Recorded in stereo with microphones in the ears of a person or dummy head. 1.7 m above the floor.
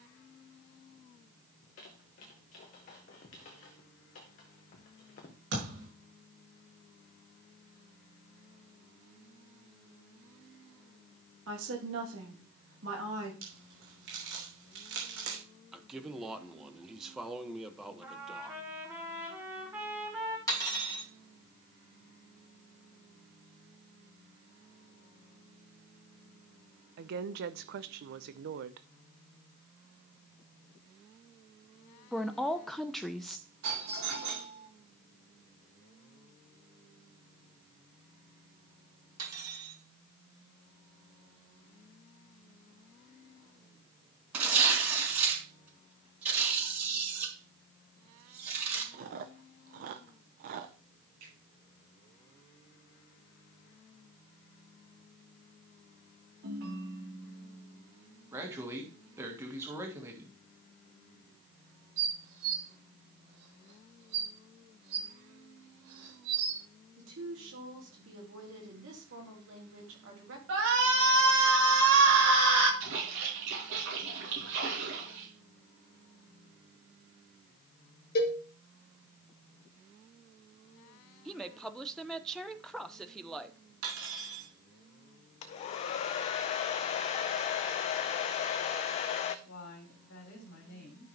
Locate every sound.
1.6 s a squeak: 35° left (ahead or behind), 1.0 m
5.5 s a thud: 75° right (ahead or behind), 7 m
11.5 s a woman speaking: 75° right (ahead or behind), 2 m
13.4 s a crack: 70° right (ahead or behind), 3 m
15.7 s a man speaking: 5° left (ahead or behind), 1.0 m
18.0 s a trumpet: 15° right (ahead or behind), 1.3 m
20.5 s cutlery clinking: 25° left (ahead or behind), 2.5 m
27.0 s a woman speaking: 60° right (ahead or behind), 0.5 m
32.1 s a woman speaking: 5° right (ahead or behind), 0.5 m
33.6 s a doorbell: 85° right, 5.5 m
39.2 s cutlery clinking: 15° right (ahead or behind), 3 m
44.3 s tearing paper: 5° right (ahead or behind), 3.5 m
48.9 s chewing: 50° right (ahead or behind), 0.5 m
51.2 s a finger snap: 85° right, 6.5 m
56.4 s a ringtone: 55° right (ahead or behind), 2.5 m
58.3 s a man speaking: 20° right (ahead or behind), 1.6 m
62.0 s dishes clattering: 55° right (ahead or behind), 1.8 m
67.0 s a woman speaking: 85° right, 3 m
70.5 s a shout: 80° right, 2.5 m
72.8 s a splash: 65° right (ahead or behind), 4.5 m
78.2 s a cowbell: 65° left (ahead or behind), 1.0 m
81.2 s a woman speaking: 10° left (ahead or behind), 0.7 m
83.8 s cutlery clinking: 70° right (ahead or behind), 2.5 m
85.4 s a hair dryer: 30° left (ahead or behind), 0.5 m
89.5 s a woman speaking: 65° left (ahead or behind), 2.5 m